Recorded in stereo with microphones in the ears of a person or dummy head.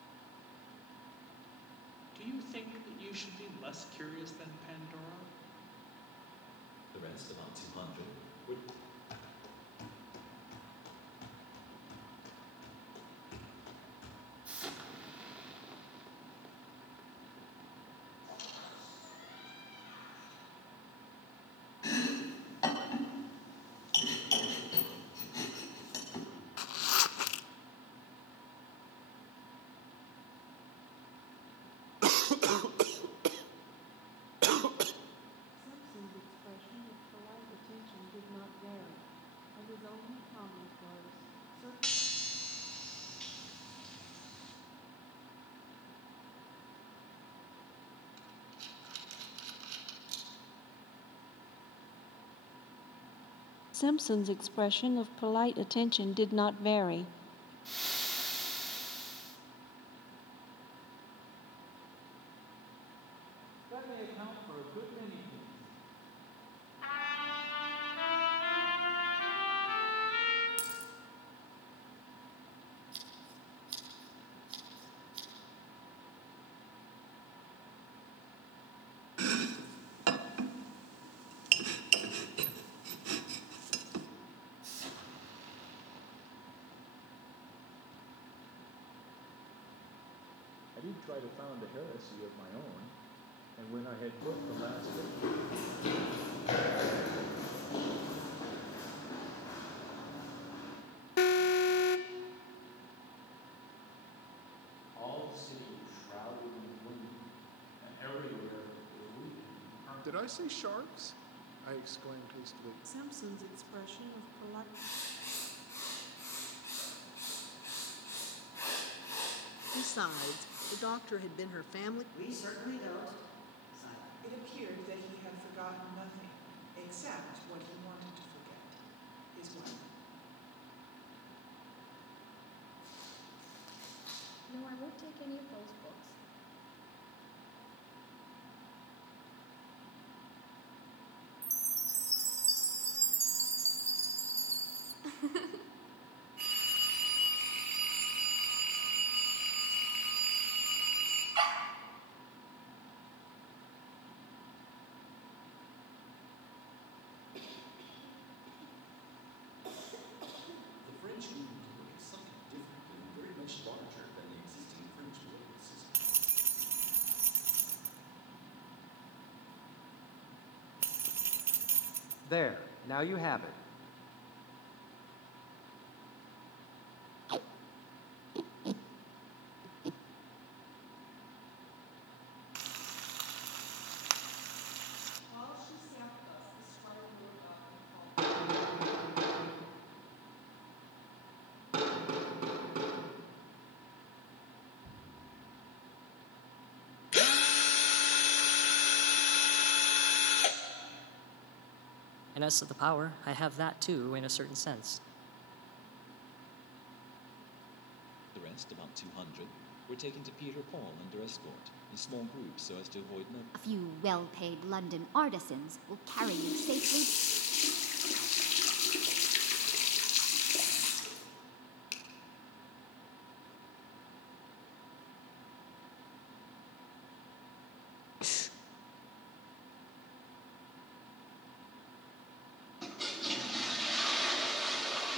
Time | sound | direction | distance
2.1 | a woman speaking | centre (ahead or behind) | 4 m
6.9 | a man speaking | 40° left (ahead or behind) | 4.5 m
8.7 | running footsteps | 40° left (ahead or behind) | 3.5 m
14.4 | an explosion | 10° right (ahead or behind) | 3 m
18.2 | a squeak | 55° left (ahead or behind) | 7.5 m
21.8 | chopping | 20° left (ahead or behind) | 5 m
26.6 | a zipper | 80° left | 0.6 m
32.0 | a cough | 65° right (ahead or behind) | 0.7 m
35.6 | a woman speaking | centre (ahead or behind) | 2.0 m
41.8 | a chime | 5° left (ahead or behind) | 3 m
48.2 | breathing | 85° right | 3 m
53.7 | a woman speaking | 25° left (ahead or behind) | 0.5 m
57.6 | frying | centre (ahead or behind) | 2.5 m
63.7 | a man speaking | 25° right (ahead or behind) | 3 m
66.8 | a trumpet | 75° left (ahead or behind) | 9.5 m
70.6 | a dropped coin | 35° right (ahead or behind) | 2 m
72.9 | scissors | 30° right (ahead or behind) | 6 m
79.2 | chopping | 80° right | 1.4 m
84.6 | an explosion | 40° right (ahead or behind) | 5.5 m
90.8 | a man speaking | 20° right (ahead or behind) | 1.7 m
94.2 | running footsteps | 60° left (ahead or behind) | 3.5 m
101.2 | an alarm | 55° left (ahead or behind) | 1.0 m
105.0 | a man speaking | 20° left (ahead or behind) | 8.5 m
110.0 | a man speaking | 75° right (ahead or behind) | 1.3 m
112.8 | a woman speaking | 75° right (ahead or behind) | 2.5 m
114.7 | writing | 15° left (ahead or behind) | 8.5 m
119.7 | a woman speaking | 65° left (ahead or behind) | 0.8 m
122.1 | a man speaking | 80° left | 4.5 m
124.2 | a woman speaking | 50° right (ahead or behind) | 6.5 m
129.6 | a snare drum | 65° left (ahead or behind) | 3.5 m
132.8 | footsteps | 25° left (ahead or behind) | 6 m
134.5 | a woman speaking | 20° left (ahead or behind) | 3 m
141.4 | a chime | 15° right (ahead or behind) | 0.5 m
145.0 | a giggle | 65° right (ahead or behind) | 1.2 m
146.4 | a phone ringing | 50° right (ahead or behind) | 4 m
151.3 | a dog barking | 25° right (ahead or behind) | 2.5 m
157.3 | a cough | 45° right (ahead or behind) | 4 m
160.8 | a man speaking | 55° right (ahead or behind) | 5.5 m
165.9 | keys jangling | 15° right (ahead or behind) | 0.7 m
172.2 | a man speaking | 25° left (ahead or behind) | 0.8 m
177.3 | tape being pulled | 30° right (ahead or behind) | 0.6 m
182.6 | frying | 60° right (ahead or behind) | 0.9 m
185.3 | a woman speaking | 85° left | 3.5 m
188.2 | hammering | 45° right (ahead or behind) | 9.5 m
194.8 | a thud | 60° right (ahead or behind) | 3 m
197.1 | a drill | 35° left (ahead or behind) | 0.9 m
202.3 | a man speaking | 70° right (ahead or behind) | 0.5 m
208.3 | a man speaking | 40° left (ahead or behind) | 1.2 m
213.5 | a woman speaking | 65° right (ahead or behind) | 0.5 m
216.1 | a running tap | 40° left (ahead or behind) | 2.5 m
221.9 | a finger snap | 40° left (ahead or behind) | 2 m
228.2 | breathing | 75° left (ahead or behind) | 0.8 m
232.8 | a toilet flushing | centre (ahead or behind) | 2 m